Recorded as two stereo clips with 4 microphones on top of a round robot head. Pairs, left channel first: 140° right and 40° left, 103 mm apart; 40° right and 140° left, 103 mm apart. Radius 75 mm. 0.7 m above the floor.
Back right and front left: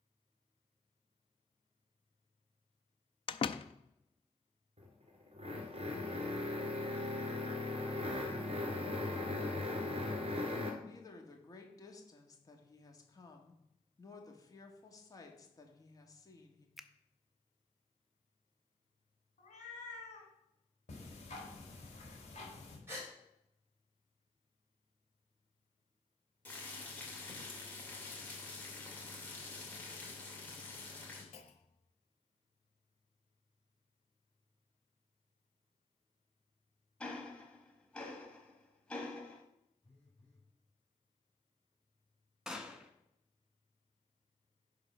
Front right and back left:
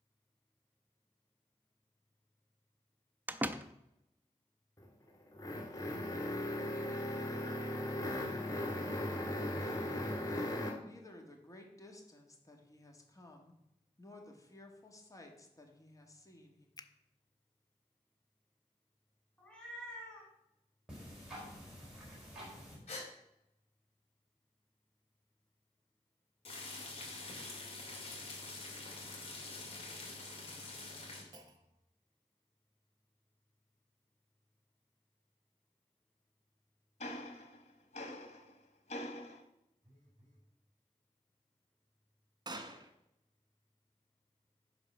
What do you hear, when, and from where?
3.3 s a door slam: 150° right, 0.5 m
4.8 s a drill: 15° left, 1.8 m
10.8 s a woman speaking: 90° right, 1.8 m
16.8 s a finger snap: 45° right, 0.6 m
19.4 s a cat meowing: 125° right, 3 m
20.9 s ticking: 140° right, 4 m
22.9 s a gasp: 30° right, 4 m
26.4 s boiling: 65° right, 2.5 m
31.3 s a clunk: 170° right, 0.5 m
37.0 s ticking: 60° right, 1.0 m
39.8 s a phone buzzing: 170° right, 4 m
42.5 s a gunshot: 125° left, 1.1 m